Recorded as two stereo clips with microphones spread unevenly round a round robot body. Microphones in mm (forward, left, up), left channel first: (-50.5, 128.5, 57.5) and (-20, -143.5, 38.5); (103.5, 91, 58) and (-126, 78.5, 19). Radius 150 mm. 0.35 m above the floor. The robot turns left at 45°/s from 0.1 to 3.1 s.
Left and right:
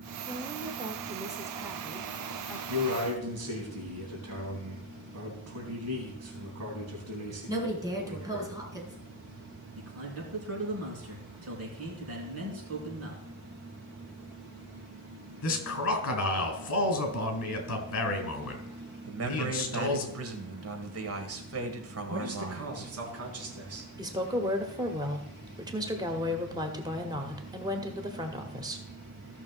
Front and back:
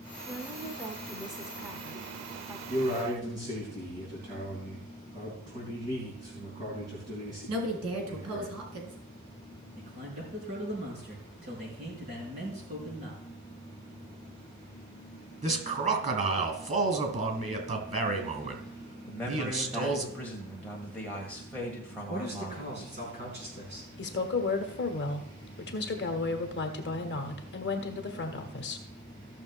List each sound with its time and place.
0.3 s a woman speaking: 70° right, 1.2 m; by 2.6 s 175° right, 1.2 m
2.7 s a man speaking: 90° right, 3.5 m; by 8.5 s 105° right, 3.5 m
7.5 s a woman speaking: 160° right, 3.5 m
9.8 s a man speaking: 115° right, 4.5 m
15.4 s a man speaking: 130° left, 3 m
19.1 s a man speaking: 85° right, 1.9 m
22.1 s a man speaking: 115° right, 3.5 m
24.0 s a woman speaking: 20° right, 1.4 m